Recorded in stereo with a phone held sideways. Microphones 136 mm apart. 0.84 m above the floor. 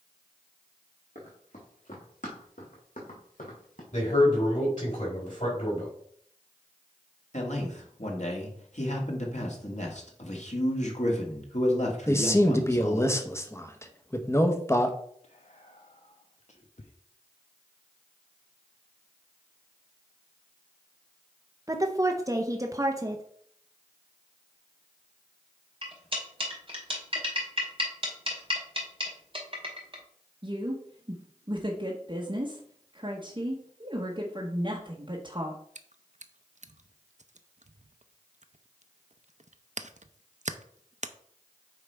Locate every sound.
1.1 s running footsteps: 70° left (ahead or behind), 4 m; by 3.8 s 75° left (ahead or behind), 3.5 m
3.9 s a man speaking: 60° left (ahead or behind), 4.5 m
7.3 s a man speaking: 60° left (ahead or behind), 1.7 m
12.1 s a man speaking: 20° left (ahead or behind), 0.9 m
15.2 s whispering: 60° left (ahead or behind), 0.7 m
21.7 s a woman speaking: 25° right (ahead or behind), 0.7 m
25.8 s cutlery clinking: 40° right (ahead or behind), 2 m
30.4 s a woman speaking: 35° right (ahead or behind), 1.1 m
35.8 s chewing: 60° right (ahead or behind), 0.5 m